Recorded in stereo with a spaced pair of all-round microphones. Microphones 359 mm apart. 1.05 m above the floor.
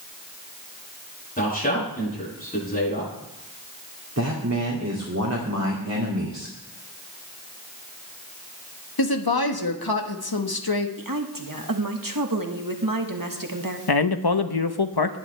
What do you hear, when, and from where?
1.4 s a man speaking: 25° left (ahead or behind), 8 m
4.2 s a man speaking: 45° right (ahead or behind), 2.5 m
9.0 s a woman speaking: 75° left (ahead or behind), 1.4 m
11.0 s a woman speaking: 60° right (ahead or behind), 1.6 m
13.9 s a man speaking: 85° left, 0.9 m